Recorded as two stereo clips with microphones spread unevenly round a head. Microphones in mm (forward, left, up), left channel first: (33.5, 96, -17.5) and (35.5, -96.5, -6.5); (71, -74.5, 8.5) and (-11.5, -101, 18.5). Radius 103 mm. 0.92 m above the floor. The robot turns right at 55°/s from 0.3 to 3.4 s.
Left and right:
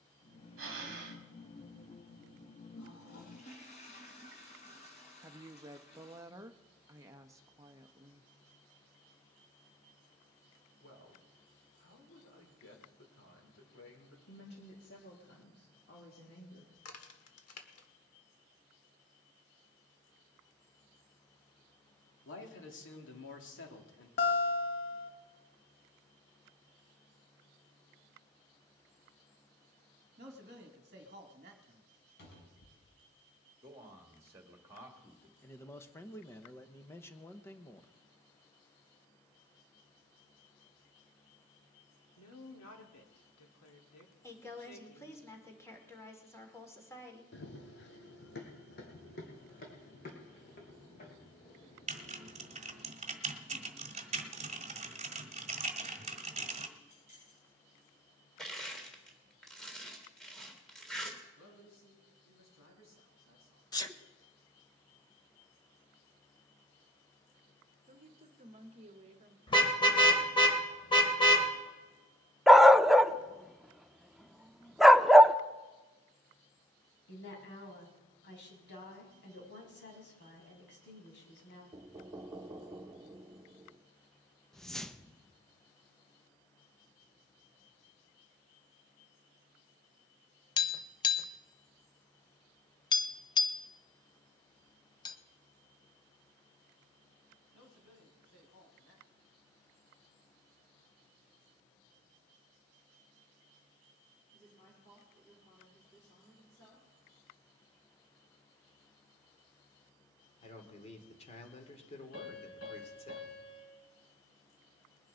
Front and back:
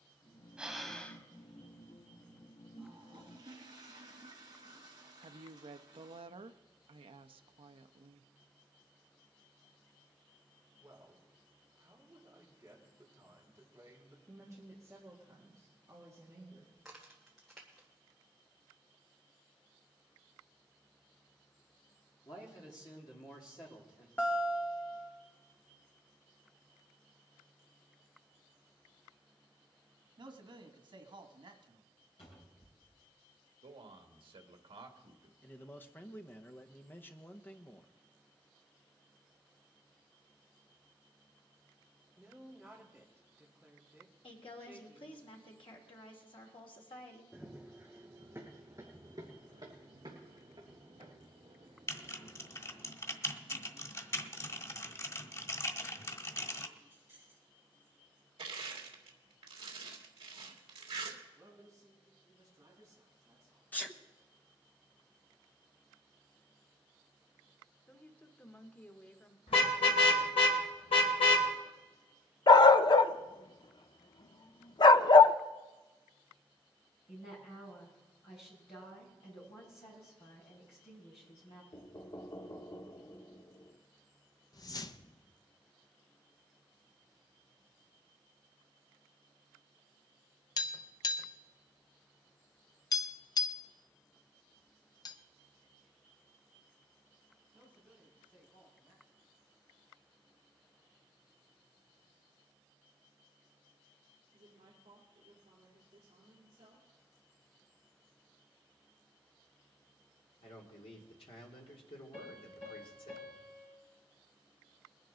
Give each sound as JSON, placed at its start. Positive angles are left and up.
{"t": 0.6, "sound": "breathing", "azimuth_deg": -90, "distance_m": 1.8}
{"t": 2.8, "sound": "a toilet flushing", "azimuth_deg": 115, "distance_m": 2.5}
{"t": 5.2, "sound": "a woman speaking", "azimuth_deg": -165, "distance_m": 0.7}
{"t": 10.8, "sound": "a man speaking", "azimuth_deg": 125, "distance_m": 3.0}
{"t": 14.3, "sound": "a woman speaking", "azimuth_deg": 125, "distance_m": 1.9}
{"t": 16.8, "sound": "a crack", "azimuth_deg": 110, "distance_m": 1.5}
{"t": 22.2, "sound": "a man speaking", "azimuth_deg": 75, "distance_m": 2.0}
{"t": 24.2, "sound": "a guitar", "azimuth_deg": 85, "distance_m": 1.5}
{"t": 30.2, "sound": "a man speaking", "azimuth_deg": -145, "distance_m": 1.6}
{"t": 32.2, "sound": "a cupboard door", "azimuth_deg": 60, "distance_m": 4.5}
{"t": 33.6, "sound": "a man speaking", "azimuth_deg": -165, "distance_m": 1.9}
{"t": 35.4, "sound": "a man speaking", "azimuth_deg": 30, "distance_m": 0.8}
{"t": 42.2, "sound": "a woman speaking", "azimuth_deg": 105, "distance_m": 2.5}
{"t": 44.2, "sound": "a woman speaking", "azimuth_deg": 15, "distance_m": 2.5}
{"t": 47.3, "sound": "running footsteps", "azimuth_deg": 110, "distance_m": 1.6}
{"t": 51.9, "sound": "typing on a keyboard", "azimuth_deg": -35, "distance_m": 1.5}
{"t": 56.8, "sound": "keys jangling", "azimuth_deg": 95, "distance_m": 5.5}
{"t": 58.4, "sound": "crushing", "azimuth_deg": 180, "distance_m": 1.7}
{"t": 61.4, "sound": "a man speaking", "azimuth_deg": 120, "distance_m": 7.5}
{"t": 63.7, "sound": "a sneeze", "azimuth_deg": 50, "distance_m": 0.9}
{"t": 67.9, "sound": "a woman speaking", "azimuth_deg": -40, "distance_m": 1.2}
{"t": 69.5, "sound": "a car horn", "azimuth_deg": 25, "distance_m": 2.5}
{"t": 72.5, "sound": "a dog barking", "azimuth_deg": -5, "distance_m": 0.5}
{"t": 77.1, "sound": "a woman speaking", "azimuth_deg": 65, "distance_m": 5.5}
{"t": 81.7, "sound": "knocking", "azimuth_deg": -15, "distance_m": 1.5}
{"t": 84.5, "sound": "a whoosh", "azimuth_deg": 5, "distance_m": 0.6}
{"t": 90.6, "sound": "tapping", "azimuth_deg": 30, "distance_m": 0.7}
{"t": 97.5, "sound": "a man speaking", "azimuth_deg": 85, "distance_m": 5.5}
{"t": 104.3, "sound": "a woman speaking", "azimuth_deg": 165, "distance_m": 3.5}
{"t": 110.4, "sound": "a man speaking", "azimuth_deg": 35, "distance_m": 2.0}
{"t": 112.1, "sound": "a piano", "azimuth_deg": 55, "distance_m": 6.5}